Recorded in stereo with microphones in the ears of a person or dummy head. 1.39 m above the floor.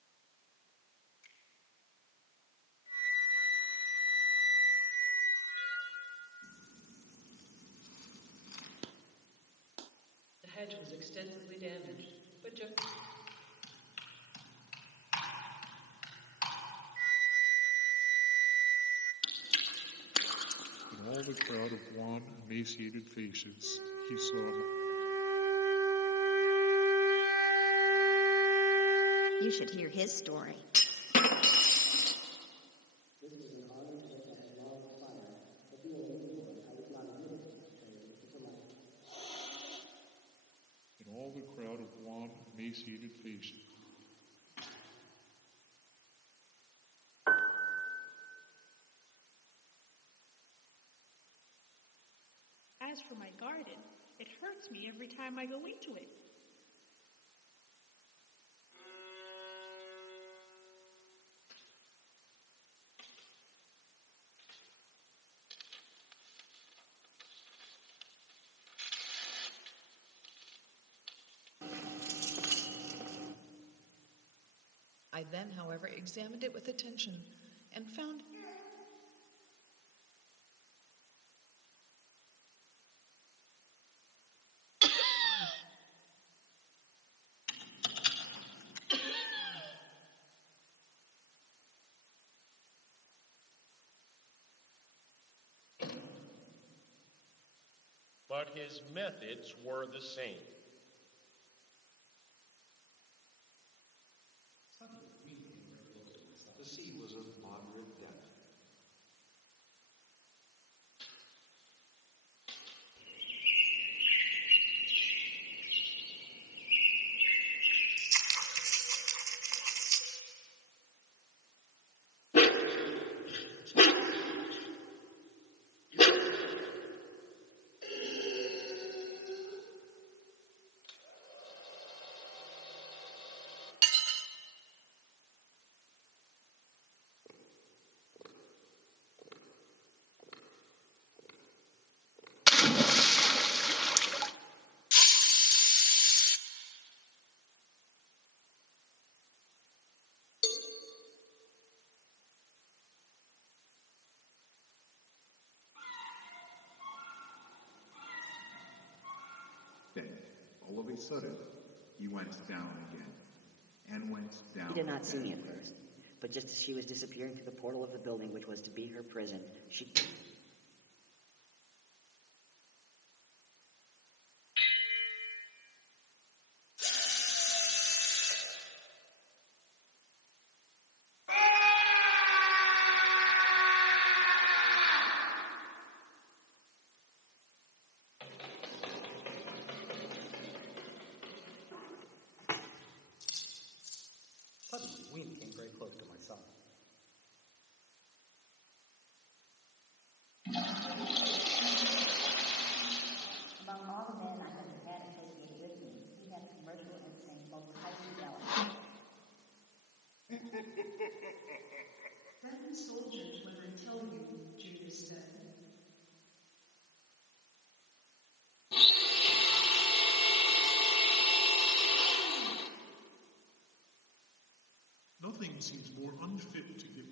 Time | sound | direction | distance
1.2 | a finger snap | 85° left | 4 m
2.9 | a flute | 50° left (ahead or behind) | 9.5 m
6.4 | crumpling | 55° left (ahead or behind) | 4 m
8.8 | an explosion | 35° right (ahead or behind) | 0.5 m
10.4 | a woman speaking | 5° right (ahead or behind) | 5 m
12.8 | typing on a keyboard | 50° left (ahead or behind) | 5 m
17.0 | a flute | 45° right (ahead or behind) | 1.0 m
19.2 | chewing | 45° left (ahead or behind) | 2 m
20.9 | a man speaking | 55° left (ahead or behind) | 0.7 m
23.6 | a flute | 20° right (ahead or behind) | 2 m
29.4 | a woman speaking | 75° left (ahead or behind) | 0.6 m
30.7 | a clunk | 50° left (ahead or behind) | 1.5 m
33.2 | a man speaking | 40° left (ahead or behind) | 3.5 m
38.7 | a hiss | 35° left (ahead or behind) | 1.7 m
41.0 | a man speaking | centre (ahead or behind) | 2 m
43.7 | a drawer | 45° left (ahead or behind) | 6 m
47.3 | a piano | 10° left (ahead or behind) | 1.8 m
52.8 | a woman speaking | 45° left (ahead or behind) | 1.1 m
58.7 | a violin | 15° left (ahead or behind) | 8.5 m
61.5 | footsteps | 45° left (ahead or behind) | 4 m
65.5 | tearing paper | 5° right (ahead or behind) | 2.5 m
71.6 | keys jangling | 10° right (ahead or behind) | 1.3 m
75.1 | a woman speaking | 45° right (ahead or behind) | 0.9 m
78.3 | a child speaking | 20° left (ahead or behind) | 4.5 m
84.8 | laughter | 65° right (ahead or behind) | 0.5 m
87.5 | typing on a keyboard | 70° left (ahead or behind) | 1.4 m
88.9 | laughter | 10° left (ahead or behind) | 1.5 m
95.8 | a thud | 60° left (ahead or behind) | 2.5 m
98.3 | a man speaking | centre (ahead or behind) | 1.2 m
104.7 | a man speaking | 45° left (ahead or behind) | 7.5 m
106.6 | a man speaking | 35° left (ahead or behind) | 4 m
111.0 | footsteps | 30° left (ahead or behind) | 9.5 m
113.0 | a bird | 35° left (ahead or behind) | 5 m
118.0 | scissors | 15° right (ahead or behind) | 3 m
122.3 | a dog barking | 45° left (ahead or behind) | 1.8 m
127.8 | breathing | 50° left (ahead or behind) | 8 m
130.8 | a hair dryer | 25° left (ahead or behind) | 3 m
133.8 | dishes clattering | 65° right (ahead or behind) | 0.7 m
137.2 | tapping | 15° left (ahead or behind) | 4 m
142.5 | a splash | 5° left (ahead or behind) | 0.7 m
144.9 | a hiss | 45° left (ahead or behind) | 0.6 m
150.4 | a cowbell | 75° left (ahead or behind) | 2.5 m
155.8 | a squeak | 55° left (ahead or behind) | 6 m
159.9 | a man speaking | 75° left (ahead or behind) | 1.7 m
164.7 | a man speaking | 10° right (ahead or behind) | 1.5 m
169.9 | a microwave | 45° right (ahead or behind) | 0.8 m
174.6 | a bell | 25° left (ahead or behind) | 0.6 m
176.8 | a drill | 80° left | 4.5 m
181.3 | a scream | 55° left (ahead or behind) | 8 m
188.2 | running footsteps | 30° left (ahead or behind) | 9.5 m
191.7 | a drawer | 15° left (ahead or behind) | 0.9 m
193.2 | keys jangling | 90° left | 5 m
194.7 | a man speaking | 15° left (ahead or behind) | 1.8 m
200.4 | a toilet flushing | 25° left (ahead or behind) | 7 m
203.6 | a woman speaking | 20° left (ahead or behind) | 3 m
207.8 | sawing | 85° left | 0.8 m
210.3 | laughter | 45° left (ahead or behind) | 2 m
212.4 | a woman speaking | 75° left (ahead or behind) | 8.5 m
218.7 | a blender | 35° left (ahead or behind) | 1.7 m
225.2 | a man speaking | 85° left | 2.5 m